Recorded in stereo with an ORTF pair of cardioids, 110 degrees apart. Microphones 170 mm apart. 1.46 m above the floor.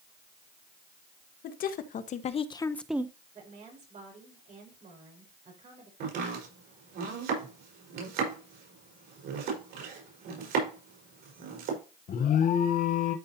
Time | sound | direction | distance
1.4 | a woman speaking | 65° left | 1.7 m
3.3 | a woman speaking | 45° right | 5.5 m
6.0 | chopping | 70° right | 5 m
12.1 | an alarm | 50° left | 1.1 m